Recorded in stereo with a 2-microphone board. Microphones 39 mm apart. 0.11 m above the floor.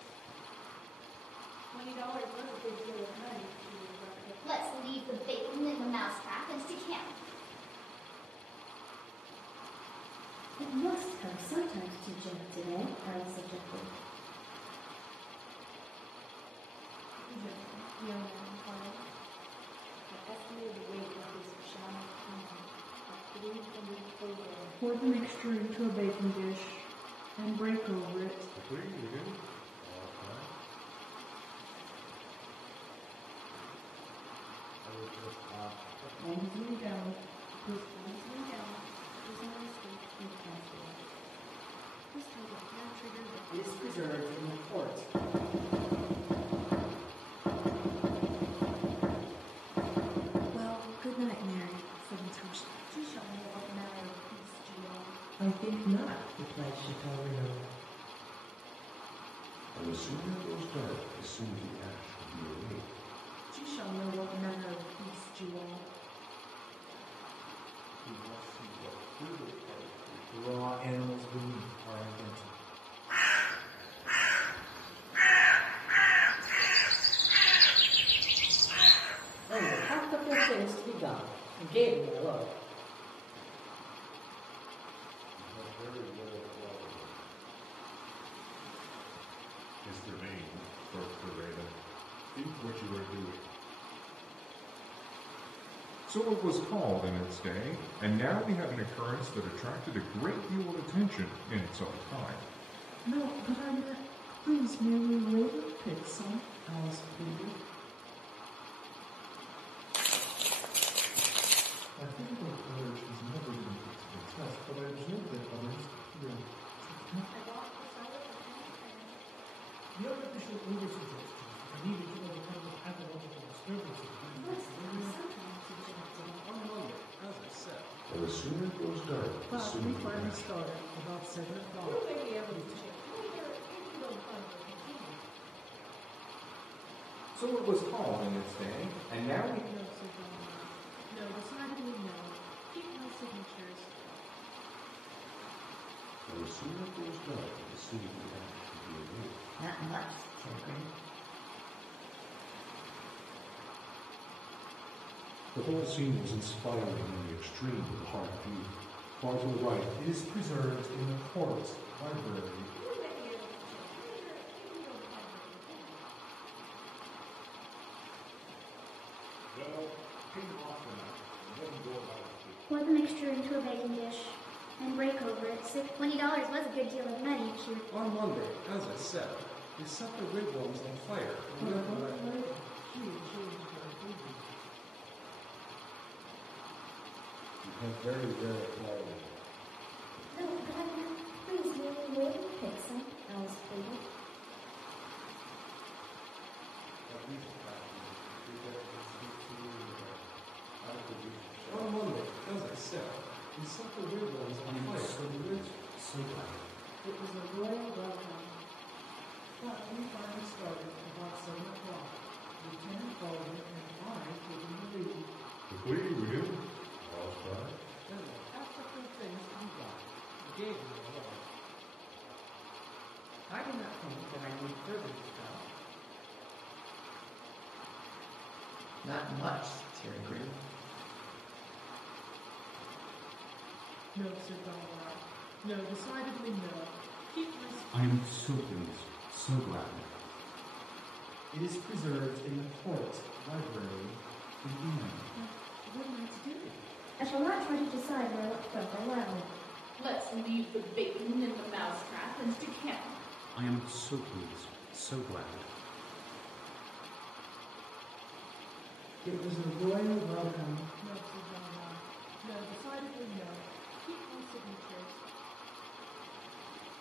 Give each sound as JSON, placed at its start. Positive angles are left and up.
{"t": 1.7, "sound": "a woman speaking", "side_deg": 45, "distance_m": 2.5}
{"t": 4.4, "sound": "a woman speaking", "side_deg": 35, "distance_m": 4.0}
{"t": 10.6, "sound": "a woman speaking", "side_deg": 50, "distance_m": 3.0}
{"t": 17.3, "sound": "a woman speaking", "side_deg": 15, "distance_m": 3.0}
{"t": 20.1, "sound": "a woman speaking", "side_deg": 15, "distance_m": 2.5}
{"t": 24.8, "sound": "a woman speaking", "side_deg": -40, "distance_m": 2.0}
{"t": 28.6, "sound": "a man speaking", "side_deg": 0, "distance_m": 1.2}
{"t": 34.8, "sound": "a man speaking", "side_deg": 45, "distance_m": 1.6}
{"t": 36.2, "sound": "a woman speaking", "side_deg": 40, "distance_m": 1.9}
{"t": 37.9, "sound": "a woman speaking", "side_deg": 5, "distance_m": 1.2}
{"t": 43.5, "sound": "a man speaking", "side_deg": 50, "distance_m": 3.0}
{"t": 45.1, "sound": "knocking", "side_deg": 45, "distance_m": 2.5}
{"t": 50.5, "sound": "a woman speaking", "side_deg": 0, "distance_m": 1.1}
{"t": 52.9, "sound": "a woman speaking", "side_deg": 0, "distance_m": 1.6}
{"t": 55.4, "sound": "a woman speaking", "side_deg": 50, "distance_m": 1.7}
{"t": 59.7, "sound": "a man speaking", "side_deg": 25, "distance_m": 4.0}
{"t": 63.5, "sound": "a woman speaking", "side_deg": -10, "distance_m": 1.7}
{"t": 68.0, "sound": "a man speaking", "side_deg": 0, "distance_m": 3.0}
{"t": 70.3, "sound": "a man speaking", "side_deg": 15, "distance_m": 2.0}
{"t": 73.1, "sound": "a bird", "side_deg": 55, "distance_m": 0.5}
{"t": 79.5, "sound": "a man speaking", "side_deg": 25, "distance_m": 3.0}
{"t": 85.3, "sound": "a man speaking", "side_deg": 55, "distance_m": 3.0}
{"t": 89.8, "sound": "a man speaking", "side_deg": -20, "distance_m": 1.7}
{"t": 96.1, "sound": "a man speaking", "side_deg": 25, "distance_m": 1.2}
{"t": 103.0, "sound": "a woman speaking", "side_deg": 15, "distance_m": 1.6}
{"t": 109.9, "sound": "crumpling", "side_deg": 40, "distance_m": 0.6}
{"t": 112.0, "sound": "a man speaking", "side_deg": 15, "distance_m": 2.0}
{"t": 117.3, "sound": "a woman speaking", "side_deg": 25, "distance_m": 3.0}
{"t": 120.0, "sound": "a man speaking", "side_deg": 50, "distance_m": 2.0}
{"t": 124.2, "sound": "a woman speaking", "side_deg": 55, "distance_m": 3.5}
{"t": 126.4, "sound": "a man speaking", "side_deg": 0, "distance_m": 1.1}
{"t": 128.1, "sound": "a man speaking", "side_deg": 30, "distance_m": 3.0}
{"t": 129.5, "sound": "a woman speaking", "side_deg": -20, "distance_m": 1.1}
{"t": 131.8, "sound": "a woman speaking", "side_deg": -10, "distance_m": 2.5}
{"t": 137.4, "sound": "a man speaking", "side_deg": 70, "distance_m": 3.0}
{"t": 139.7, "sound": "a woman speaking", "side_deg": 0, "distance_m": 1.1}
{"t": 146.3, "sound": "a man speaking", "side_deg": -30, "distance_m": 1.9}
{"t": 149.6, "sound": "a woman speaking", "side_deg": -50, "distance_m": 2.0}
{"t": 155.6, "sound": "a man speaking", "side_deg": 30, "distance_m": 2.5}
{"t": 160.0, "sound": "a man speaking", "side_deg": 45, "distance_m": 3.0}
{"t": 162.8, "sound": "a woman speaking", "side_deg": 60, "distance_m": 4.0}
{"t": 169.5, "sound": "a man speaking", "side_deg": 0, "distance_m": 2.0}
{"t": 172.7, "sound": "a woman speaking", "side_deg": -25, "distance_m": 1.5}
{"t": 176.0, "sound": "a woman speaking", "side_deg": 30, "distance_m": 1.2}
{"t": 177.9, "sound": "a man speaking", "side_deg": 0, "distance_m": 1.8}
{"t": 181.6, "sound": "a woman speaking", "side_deg": 55, "distance_m": 4.0}
{"t": 187.6, "sound": "a man speaking", "side_deg": -50, "distance_m": 2.0}
{"t": 190.3, "sound": "a woman speaking", "side_deg": -45, "distance_m": 2.0}
{"t": 197.1, "sound": "a man speaking", "side_deg": 35, "distance_m": 3.0}
{"t": 201.7, "sound": "a man speaking", "side_deg": 10, "distance_m": 2.5}
{"t": 204.7, "sound": "a man speaking", "side_deg": 10, "distance_m": 3.0}
{"t": 207.0, "sound": "a woman speaking", "side_deg": 0, "distance_m": 3.0}
{"t": 209.6, "sound": "a woman speaking", "side_deg": 25, "distance_m": 2.0}
{"t": 215.7, "sound": "a man speaking", "side_deg": 30, "distance_m": 2.0}
{"t": 218.1, "sound": "a man speaking", "side_deg": 35, "distance_m": 1.3}
{"t": 223.5, "sound": "a man speaking", "side_deg": 15, "distance_m": 2.0}
{"t": 229.0, "sound": "a woman speaking", "side_deg": 5, "distance_m": 2.0}
{"t": 234.2, "sound": "a woman speaking", "side_deg": 25, "distance_m": 1.2}
{"t": 237.9, "sound": "a man speaking", "side_deg": -55, "distance_m": 3.0}
{"t": 241.5, "sound": "a man speaking", "side_deg": 5, "distance_m": 2.5}
{"t": 245.3, "sound": "a woman speaking", "side_deg": -45, "distance_m": 1.9}
{"t": 247.2, "sound": "a woman speaking", "side_deg": 15, "distance_m": 4.5}
{"t": 250.0, "sound": "a woman speaking", "side_deg": -50, "distance_m": 2.5}
{"t": 253.6, "sound": "a man speaking", "side_deg": -15, "distance_m": 1.1}
{"t": 259.2, "sound": "a woman speaking", "side_deg": 15, "distance_m": 1.7}
{"t": 261.0, "sound": "a woman speaking", "side_deg": -40, "distance_m": 1.5}